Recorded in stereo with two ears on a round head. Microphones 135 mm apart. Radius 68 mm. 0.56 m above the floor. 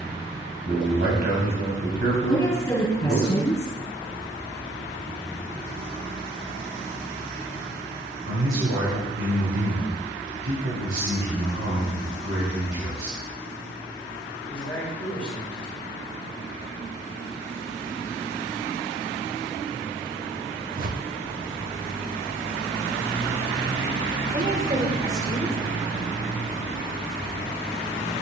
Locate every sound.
0.7 s a man speaking: 65° right (ahead or behind), 3.5 m
2.3 s a woman speaking: 35° left (ahead or behind), 3.5 m
8.2 s a man speaking: 70° right (ahead or behind), 3 m
14.5 s a man speaking: 10° left (ahead or behind), 4 m
20.7 s a whoosh: 55° right (ahead or behind), 0.7 m
24.3 s a woman speaking: 25° right (ahead or behind), 1.8 m